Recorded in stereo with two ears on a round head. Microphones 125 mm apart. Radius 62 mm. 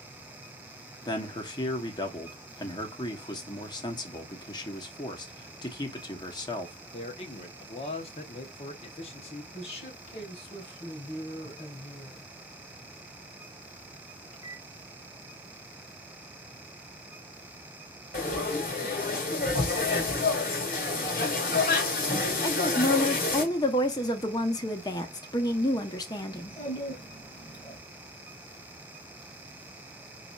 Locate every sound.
1.1 s a man speaking: 30° left (ahead or behind), 0.9 m
6.9 s a man speaking: 45° left (ahead or behind), 0.8 m
9.5 s a woman speaking: 45° left (ahead or behind), 3 m
14.3 s a microwave: 50° left (ahead or behind), 1.0 m
18.1 s frying: 65° left (ahead or behind), 1.9 m
22.4 s a woman speaking: 25° left (ahead or behind), 0.8 m
26.3 s a child speaking: 30° left (ahead or behind), 2.5 m